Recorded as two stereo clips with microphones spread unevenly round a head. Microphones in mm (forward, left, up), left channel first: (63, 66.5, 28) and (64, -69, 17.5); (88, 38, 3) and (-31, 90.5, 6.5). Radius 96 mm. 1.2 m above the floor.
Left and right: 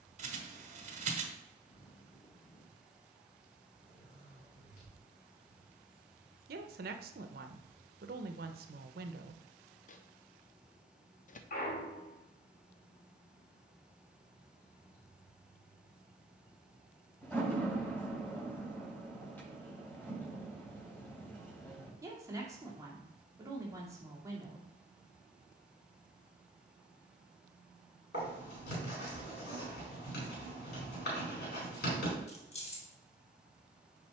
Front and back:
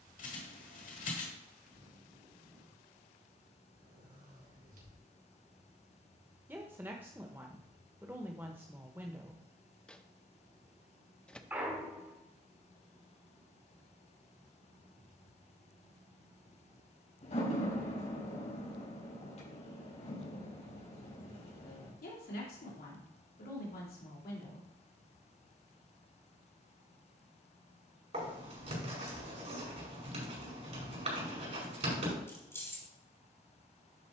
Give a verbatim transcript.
Yes, an excellent one, but only one small window. Yes, an excellent one, but only one small window.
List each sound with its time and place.
0.2 s a bird: 55° right, 1.5 m
1.7 s a zipper: 140° left, 3.5 m
6.5 s a woman speaking: 125° right, 0.7 m
9.9 s a microwave: 60° left, 0.7 m
11.5 s a clunk: 80° left, 1.8 m
17.2 s a door slam: 10° left, 4.5 m
22.0 s a woman speaking: 20° right, 2.5 m
28.1 s writing: 115° left, 5 m
32.3 s keys jangling: 50° left, 1.9 m